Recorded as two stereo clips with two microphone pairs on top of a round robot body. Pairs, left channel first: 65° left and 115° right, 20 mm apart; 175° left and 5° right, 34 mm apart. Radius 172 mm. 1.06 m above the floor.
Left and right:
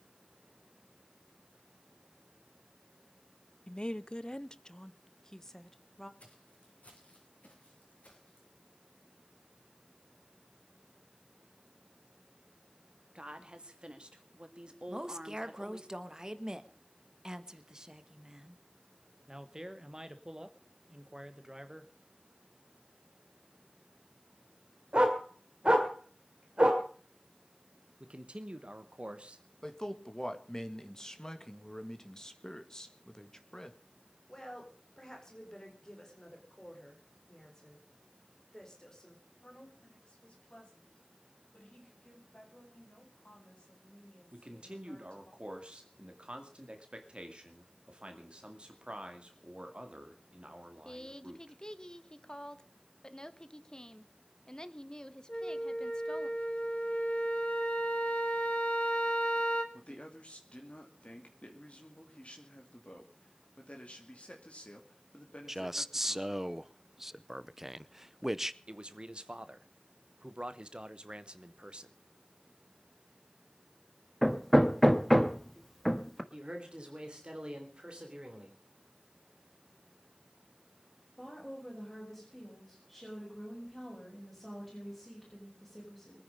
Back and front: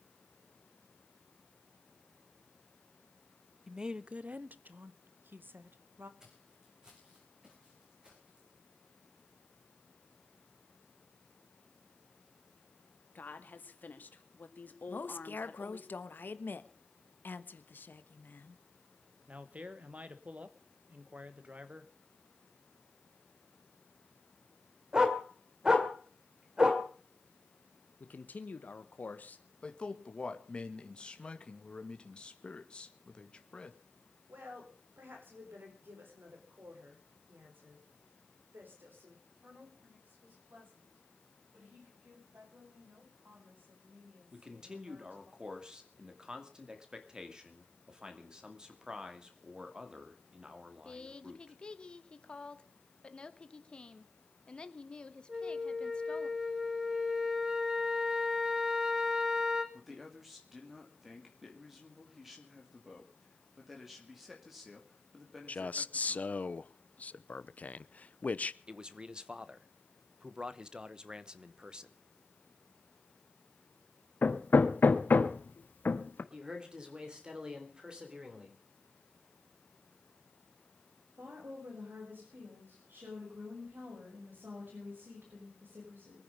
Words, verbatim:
You made a good end, John, he said. Rock. God has finished what these old Most arms scarecrows always... don't, I admit, answered the Shaggy Man. Now, there am I to pull up? Inquired the driver. We continued our course. They thought the white men in smoking were emitting spirits with each breath. Well, perhaps you would better give us another quarter, he answered. There's still some... Colonel Penix was pleasant, but he could give Beverly no promise of leniency. We continued our course in the constant expectation of finding some surprise or other in our line Piggy, of route. Piggy, Piggy, he called, but no piggy came. And then he knew his pig had been stolen. But the others did not think it reasonable he should have the boat, but that it should be set to sail for the benefit Just of the so, said Barbicane, which... It was Rita's father, who brought his daughter's ransom in person. He urged his way steadily and perseveringly. Far over the harvest fields showed a growing pallor in the solitary seat beneath the cypresses.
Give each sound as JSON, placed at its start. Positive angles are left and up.
{"t": 3.7, "sound": "a woman speaking", "azimuth_deg": 75, "distance_m": 0.8}
{"t": 6.2, "sound": "footsteps", "azimuth_deg": 60, "distance_m": 4.5}
{"t": 13.2, "sound": "a woman speaking", "azimuth_deg": -170, "distance_m": 2.5}
{"t": 14.9, "sound": "a woman speaking", "azimuth_deg": 175, "distance_m": 1.5}
{"t": 19.3, "sound": "a man speaking", "azimuth_deg": -55, "distance_m": 1.7}
{"t": 24.9, "sound": "a dog barking", "azimuth_deg": -75, "distance_m": 2.0}
{"t": 28.0, "sound": "a man speaking", "azimuth_deg": -160, "distance_m": 1.1}
{"t": 29.6, "sound": "a man speaking", "azimuth_deg": 115, "distance_m": 2.0}
{"t": 34.3, "sound": "a woman speaking", "azimuth_deg": -5, "distance_m": 4.5}
{"t": 39.4, "sound": "a woman speaking", "azimuth_deg": 15, "distance_m": 8.0}
{"t": 44.3, "sound": "a man speaking", "azimuth_deg": -80, "distance_m": 2.5}
{"t": 50.9, "sound": "a woman speaking", "azimuth_deg": 110, "distance_m": 1.5}
{"t": 55.3, "sound": "a flute", "azimuth_deg": 65, "distance_m": 2.5}
{"t": 59.7, "sound": "a man speaking", "azimuth_deg": 75, "distance_m": 2.5}
{"t": 65.5, "sound": "a man speaking", "azimuth_deg": 155, "distance_m": 1.1}
{"t": 68.7, "sound": "a man speaking", "azimuth_deg": -75, "distance_m": 1.2}
{"t": 74.2, "sound": "hammering", "azimuth_deg": 140, "distance_m": 1.4}
{"t": 76.3, "sound": "a man speaking", "azimuth_deg": -75, "distance_m": 3.5}
{"t": 81.2, "sound": "a woman speaking", "azimuth_deg": -15, "distance_m": 6.5}